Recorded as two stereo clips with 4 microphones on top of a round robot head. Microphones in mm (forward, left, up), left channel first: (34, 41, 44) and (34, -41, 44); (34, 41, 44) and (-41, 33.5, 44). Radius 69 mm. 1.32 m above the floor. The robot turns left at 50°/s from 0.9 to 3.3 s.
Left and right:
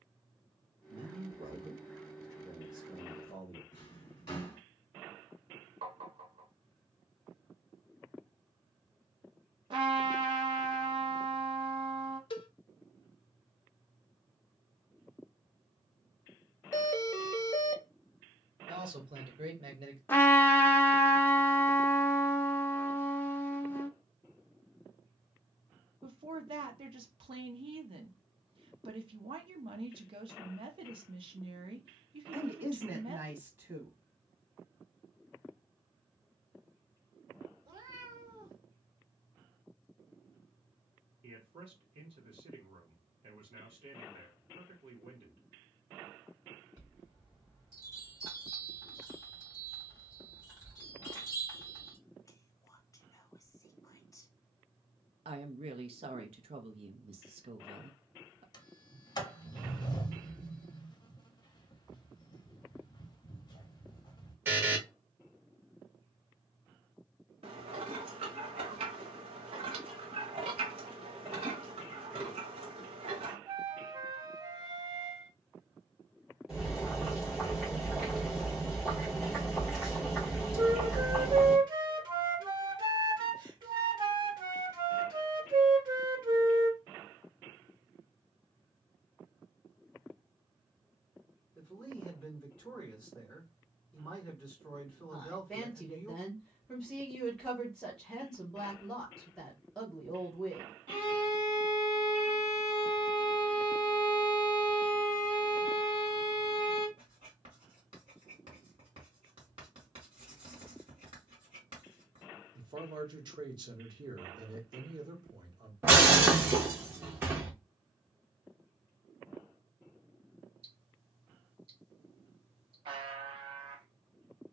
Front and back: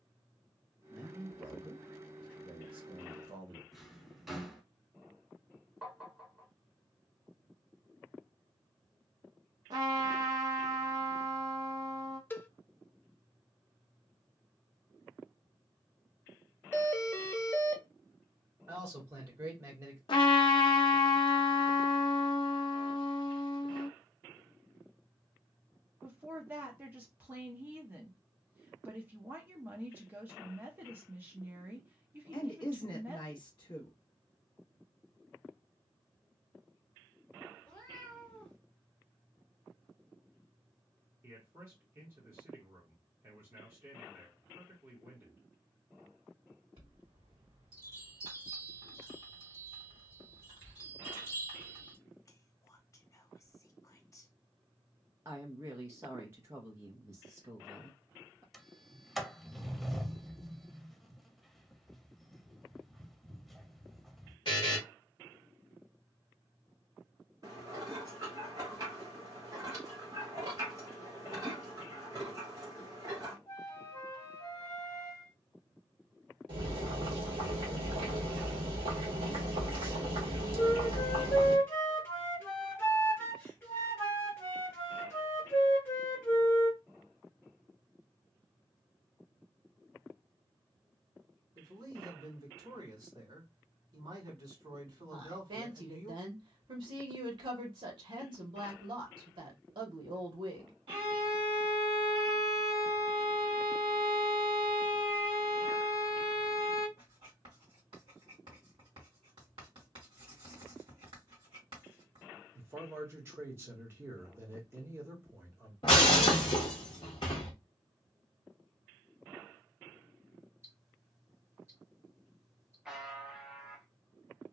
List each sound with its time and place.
0.9 s a man speaking: 80° right, 1.0 m; by 3.6 s 160° left, 1.0 m
3.7 s a drawer: 100° left, 1.2 m
5.8 s tapping: 95° right, 1.0 m
9.7 s a trumpet: 125° right, 0.6 m
12.3 s a cowbell: 70° left, 0.5 m
16.7 s a doorbell: 50° left, 0.8 m
18.7 s a man speaking: 115° right, 1.2 m
20.1 s a trumpet: 25° left, 0.5 m
26.0 s a woman speaking: 105° right, 0.8 m
32.3 s a woman speaking: 35° right, 1.0 m
37.6 s a cat meowing: 55° right, 1.1 m
41.2 s a man speaking: 110° right, 1.0 m
46.8 s a chime: 145° right, 1.9 m
52.2 s whispering: 45° left, 0.9 m
55.2 s a woman speaking: 110° right, 0.6 m
58.5 s a sliding door: 95° left, 0.7 m
64.5 s a buzzer: 35° right, 0.9 m
67.4 s dishes clattering: 115° right, 0.7 m
73.5 s a flute: 50° right, 0.7 m
76.5 s boiling: 175° right, 1.4 m
80.6 s a flute: 60° right, 1.1 m
91.5 s a man speaking: 170° left, 1.5 m
95.1 s a woman speaking: 175° left, 1.4 m
100.9 s a violin: 140° right, 1.9 m
107.0 s writing: 135° right, 1.9 m
112.5 s a man speaking: 115° right, 0.9 m
115.8 s breaking glass: 35° right, 0.7 m
120.6 s ticking: 110° right, 0.9 m
122.8 s a buzzer: 90° right, 0.8 m